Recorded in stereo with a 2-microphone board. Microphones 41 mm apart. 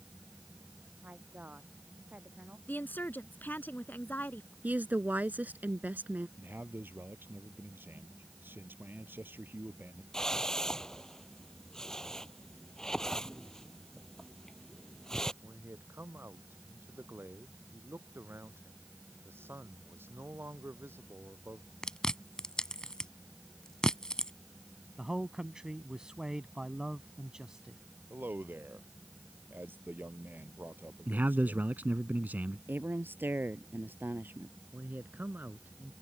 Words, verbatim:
My God, said the colonel. The insurgents, panting with anxiety. He is the wisest and best man. And have those relics never been examined since my ancestor Hugh abandoned When he had come out into the glade, he looked around him. The sun was no longer visible above him. The whole country was swayed by love and justice. Hello there, as the young man brought up. And have those relics never been examined? Abraham stared in astonishment. When he had come out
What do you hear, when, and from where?
1.0 s a woman speaking: 45° right (ahead or behind)
2.7 s a woman speaking: 50° left (ahead or behind)
4.6 s a woman speaking: 45° right (ahead or behind)
6.4 s a man speaking: 60° right (ahead or behind)
10.1 s a whoosh: 15° left (ahead or behind)
15.4 s a man speaking: 70° right (ahead or behind)
21.8 s chewing: 20° left (ahead or behind)
25.0 s a man speaking: 20° right (ahead or behind)
28.1 s a man speaking: 55° right (ahead or behind)
31.1 s a man speaking: 45° right (ahead or behind)
32.7 s a man speaking: 55° right (ahead or behind)
34.7 s a man speaking: 50° right (ahead or behind)